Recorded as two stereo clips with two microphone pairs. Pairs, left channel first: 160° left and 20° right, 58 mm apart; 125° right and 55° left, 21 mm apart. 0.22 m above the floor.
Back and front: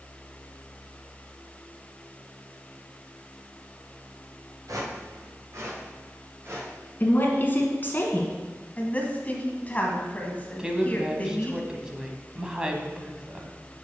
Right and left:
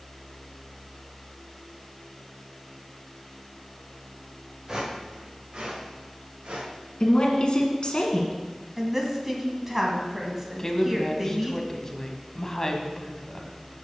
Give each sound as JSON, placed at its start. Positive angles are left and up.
{"t": 4.7, "sound": "footsteps", "azimuth_deg": -5, "distance_m": 3.5}
{"t": 7.0, "sound": "a woman speaking", "azimuth_deg": -155, "distance_m": 1.9}
{"t": 8.8, "sound": "a woman speaking", "azimuth_deg": 120, "distance_m": 1.7}
{"t": 10.6, "sound": "a woman speaking", "azimuth_deg": -85, "distance_m": 1.2}